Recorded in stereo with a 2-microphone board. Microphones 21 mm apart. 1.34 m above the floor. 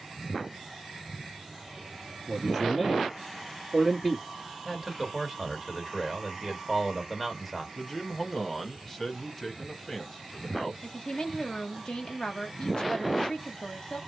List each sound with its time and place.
2.3 s a man speaking: 5° right (ahead or behind), 1.1 m
4.7 s a man speaking: 5° right (ahead or behind), 1.5 m
7.8 s a man speaking: 15° left (ahead or behind), 1.3 m
10.8 s a woman speaking: 50° left (ahead or behind), 0.9 m